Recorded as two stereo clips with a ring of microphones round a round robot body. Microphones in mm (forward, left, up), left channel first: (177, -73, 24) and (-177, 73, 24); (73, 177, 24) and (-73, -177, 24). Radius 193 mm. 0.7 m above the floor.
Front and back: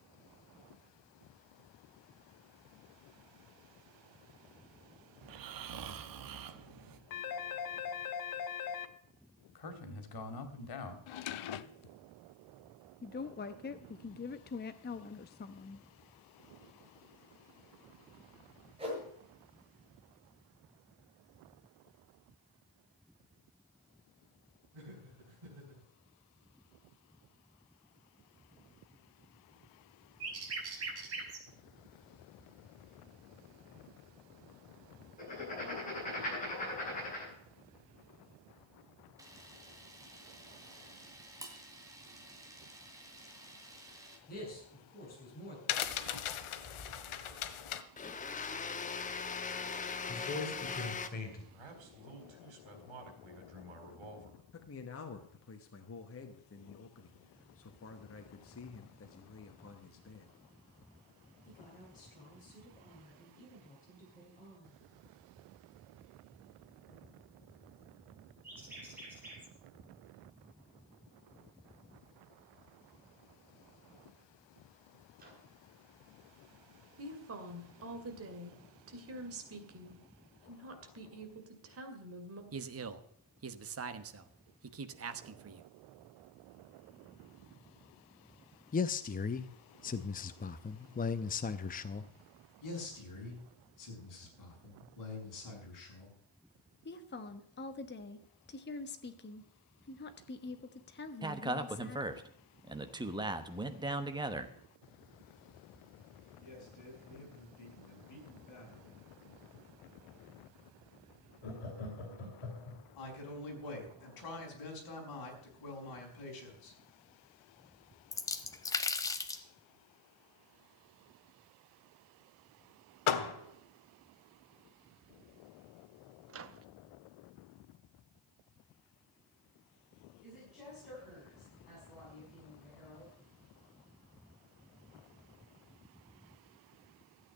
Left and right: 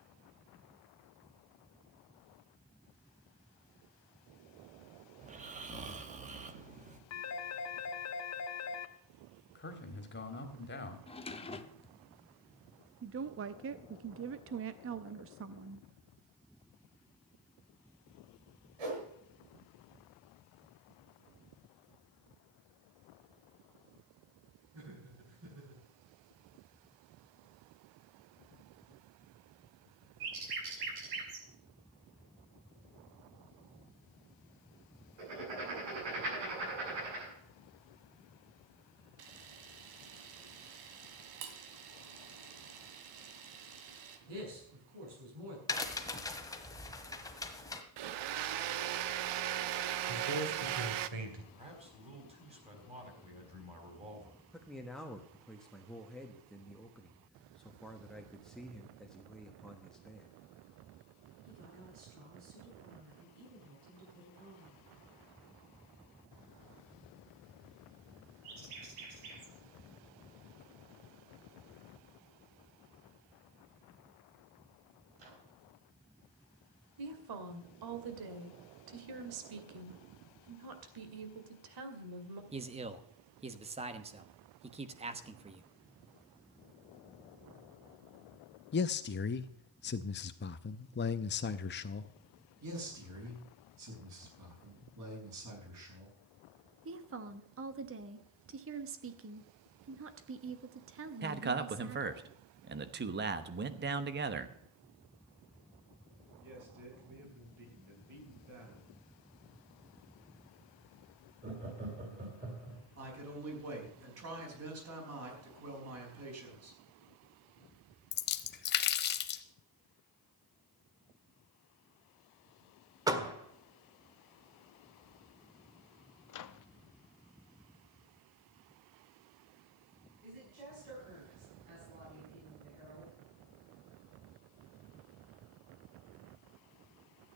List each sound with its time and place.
5.2 s snoring: straight behind, 1.1 m
7.1 s a phone ringing: 15° left, 1.1 m
9.6 s a man speaking: 5° left, 2 m
11.1 s a drawer: 10° right, 0.8 m
13.0 s a woman speaking: 75° right, 0.5 m
18.8 s a whoosh: 125° right, 7.5 m
24.7 s laughter: 170° right, 5 m
30.2 s a bird: 150° right, 4 m
35.2 s writing: 95° right, 8 m
39.2 s a camera shutter: 120° right, 2.5 m
44.3 s a man speaking: 90° right, 7 m
45.7 s a crack: 15° right, 1.3 m
48.0 s a blender: 95° right, 0.8 m
50.1 s a man speaking: 90° right, 3 m
51.5 s a man speaking: 170° left, 4.5 m
54.5 s a man speaking: 20° right, 1.2 m
61.5 s a woman speaking: 95° right, 9.5 m
68.4 s a bird: 115° right, 6.5 m
75.2 s a microwave: 135° right, 4.5 m
77.0 s a woman speaking: 145° right, 2.5 m
82.5 s a man speaking: straight behind, 1.0 m
88.7 s a man speaking: 30° left, 0.5 m
92.6 s a man speaking: 65° right, 6 m
96.8 s a woman speaking: 75° right, 1.3 m
101.2 s a man speaking: 135° right, 1.0 m
106.4 s a man speaking: 70° right, 6 m
111.4 s laughter: 40° right, 3 m
113.0 s a man speaking: 60° right, 5 m
118.1 s a splash: 50° left, 0.5 m
123.1 s a door slam: 30° right, 1.6 m
126.3 s a microwave: 105° left, 0.7 m
130.2 s a woman speaking: 115° right, 6.5 m